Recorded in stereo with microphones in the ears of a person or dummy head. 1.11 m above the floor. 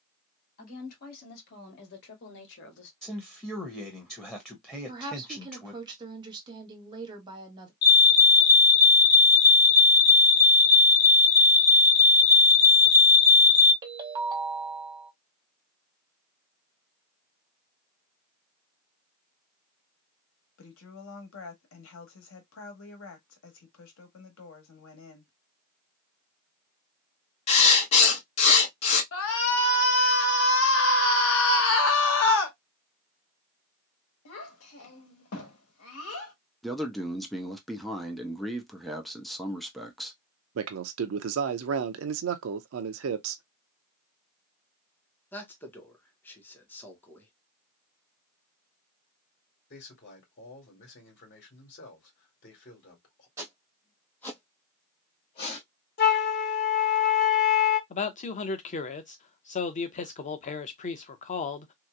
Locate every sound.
0.6 s a woman speaking: 50° left (ahead or behind), 2.5 m; by 2.9 s 70° left (ahead or behind), 1.2 m
3.0 s a man speaking: 5° left (ahead or behind), 0.8 m
4.9 s a woman speaking: 25° right (ahead or behind), 1.7 m
7.8 s a fire alarm: 45° left (ahead or behind), 2 m
13.8 s a ringtone: 20° right (ahead or behind), 0.7 m
20.6 s a woman speaking: 80° left, 1.2 m
27.5 s writing: 35° left (ahead or behind), 1.6 m
29.1 s a shout: 70° left (ahead or behind), 1.2 m
34.2 s a child speaking: 85° left, 1.3 m
36.6 s a man speaking: centre (ahead or behind), 0.6 m
40.5 s a man speaking: 70° right (ahead or behind), 0.5 m
45.3 s a man speaking: 5° left (ahead or behind), 1.1 m
49.7 s a man speaking: 45° left (ahead or behind), 2 m
53.4 s footsteps: 15° right (ahead or behind), 1.9 m; by 55.6 s 40° left (ahead or behind), 2.5 m
56.0 s a flute: 45° left (ahead or behind), 0.6 m
57.9 s a man speaking: 35° left (ahead or behind), 0.6 m